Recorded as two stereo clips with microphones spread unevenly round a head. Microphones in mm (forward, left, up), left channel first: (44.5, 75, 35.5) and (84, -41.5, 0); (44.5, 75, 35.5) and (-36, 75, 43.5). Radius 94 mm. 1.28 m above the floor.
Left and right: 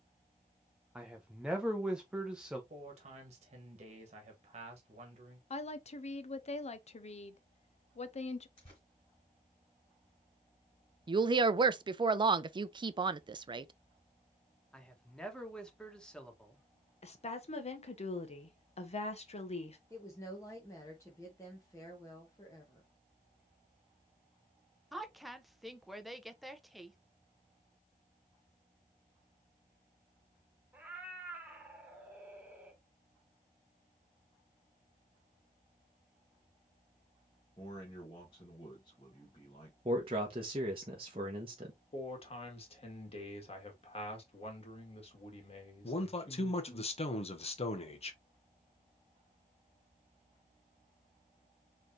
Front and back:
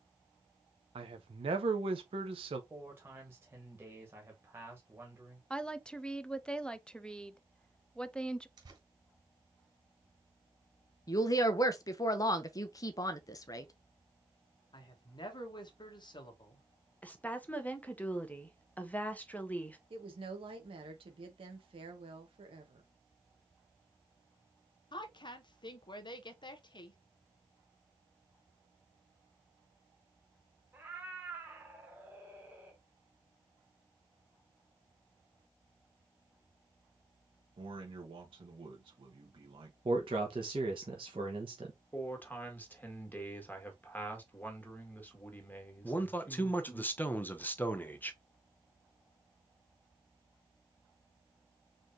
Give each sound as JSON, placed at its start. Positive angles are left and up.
{"t": 0.9, "sound": "a man speaking", "azimuth_deg": -160, "distance_m": 0.7}
{"t": 2.7, "sound": "a man speaking", "azimuth_deg": -110, "distance_m": 1.4}
{"t": 5.5, "sound": "a woman speaking", "azimuth_deg": 70, "distance_m": 0.7}
{"t": 8.6, "sound": "tearing paper", "azimuth_deg": 160, "distance_m": 2.5}
{"t": 11.1, "sound": "a woman speaking", "azimuth_deg": -35, "distance_m": 0.5}
{"t": 14.7, "sound": "a man speaking", "azimuth_deg": 25, "distance_m": 1.4}
{"t": 17.0, "sound": "a woman speaking", "azimuth_deg": 70, "distance_m": 1.2}
{"t": 19.9, "sound": "a woman speaking", "azimuth_deg": -175, "distance_m": 1.2}
{"t": 24.9, "sound": "a woman speaking", "azimuth_deg": 15, "distance_m": 0.9}
{"t": 30.7, "sound": "a cat meowing", "azimuth_deg": -175, "distance_m": 0.9}
{"t": 37.6, "sound": "a man speaking", "azimuth_deg": 175, "distance_m": 1.4}
{"t": 39.9, "sound": "a man speaking", "azimuth_deg": -135, "distance_m": 0.8}
{"t": 41.9, "sound": "a man speaking", "azimuth_deg": 70, "distance_m": 1.8}
{"t": 45.8, "sound": "a man speaking", "azimuth_deg": 65, "distance_m": 1.1}